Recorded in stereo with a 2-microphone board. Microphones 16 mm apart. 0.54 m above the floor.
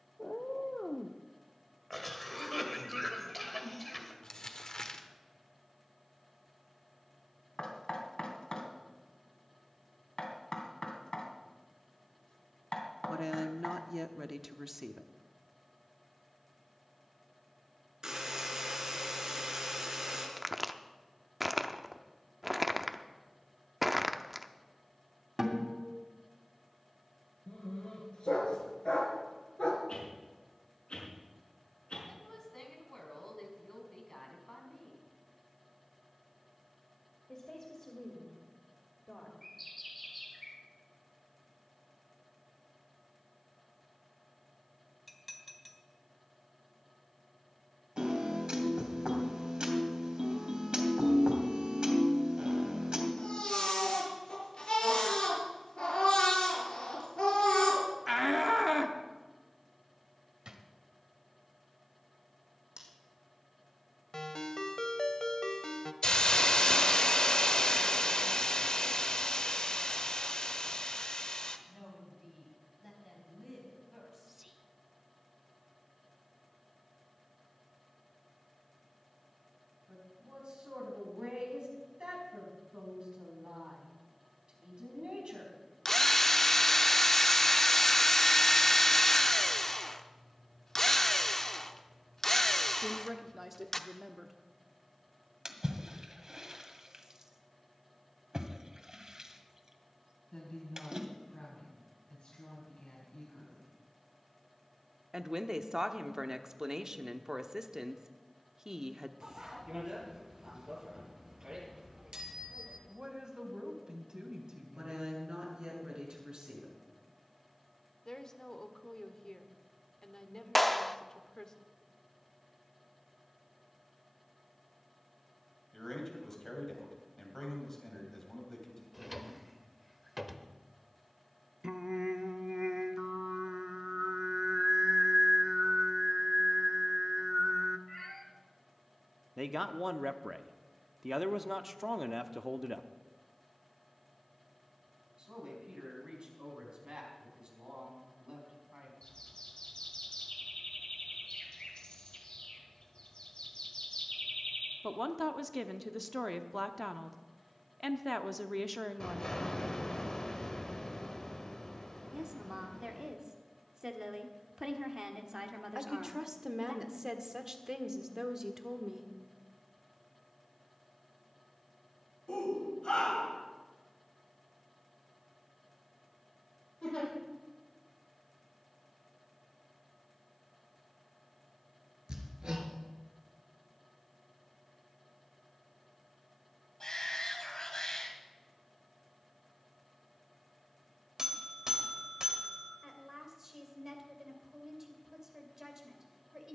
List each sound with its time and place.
0.2 s a cat meowing: 65° left (ahead or behind), 1.3 m
1.9 s a cough: 5° left (ahead or behind), 2.5 m
4.2 s crumpling: 45° left (ahead or behind), 1.3 m
7.6 s knocking: 80° left, 2.5 m
13.1 s a woman speaking: 20° right (ahead or behind), 0.8 m
18.0 s a buzzer: 55° right (ahead or behind), 4 m
20.4 s a crack: 5° right (ahead or behind), 0.7 m
25.4 s a guitar: 35° right (ahead or behind), 2.5 m
27.5 s a dog barking: 85° left, 4 m
29.9 s a whoosh: 80° left, 6 m
32.1 s a woman speaking: 25° left (ahead or behind), 4 m
37.3 s a woman speaking: 40° left (ahead or behind), 2.5 m
39.4 s a bird: 5° left (ahead or behind), 3 m
45.1 s dishes clattering: 5° right (ahead or behind), 1.7 m
48.0 s a piano: 70° right (ahead or behind), 2.5 m
53.2 s a baby crying: 85° left, 7.5 m
58.1 s a shout: 5° right (ahead or behind), 1.0 m
60.5 s a drawer: 60° right (ahead or behind), 1.5 m
62.8 s scissors: 65° right (ahead or behind), 3.5 m
64.1 s a ringtone: 45° left (ahead or behind), 0.9 m
66.0 s a hiss: 70° left (ahead or behind), 0.9 m
71.7 s a woman speaking: 10° right (ahead or behind), 3.5 m
74.3 s whispering: 15° right (ahead or behind), 0.6 m
79.9 s a woman speaking: 70° right (ahead or behind), 4.5 m
85.8 s a drill: 25° left (ahead or behind), 0.7 m
92.8 s a woman speaking: 15° right (ahead or behind), 0.8 m
95.5 s a splash: 45° right (ahead or behind), 1.6 m
100.3 s a woman speaking: 80° left, 3.5 m
105.1 s a woman speaking: 40° right (ahead or behind), 0.8 m
109.2 s a bicycle bell: 55° right (ahead or behind), 7.5 m
112.9 s a woman speaking: 65° right (ahead or behind), 3 m
114.8 s a woman speaking: 80° right, 6 m
118.0 s a woman speaking: 45° left (ahead or behind), 1.2 m
120.5 s a clap: 10° left (ahead or behind), 0.7 m
125.7 s a man speaking: 25° left (ahead or behind), 3 m
128.9 s a drawer: 5° right (ahead or behind), 1.0 m
131.6 s singing: 40° right (ahead or behind), 0.6 m
137.9 s a cat meowing: 15° left (ahead or behind), 2.5 m
139.4 s a man speaking: 15° right (ahead or behind), 0.6 m
145.2 s a man speaking: 65° right (ahead or behind), 4 m
149.0 s a bird: 75° left (ahead or behind), 2.5 m
154.8 s a woman speaking: 5° right (ahead or behind), 0.7 m
159.0 s an explosion: 50° left (ahead or behind), 2.5 m
162.1 s a woman speaking: 45° right (ahead or behind), 1.4 m
165.8 s a woman speaking: 35° right (ahead or behind), 1.3 m
172.3 s a shout: 65° left (ahead or behind), 2.5 m
176.8 s a giggle: 80° left, 7 m
182.1 s hammering: 55° right (ahead or behind), 3 m
186.8 s a shout: 45° left (ahead or behind), 3 m
191.2 s a buzzer: 40° right (ahead or behind), 2.5 m
192.8 s a woman speaking: 25° right (ahead or behind), 2.5 m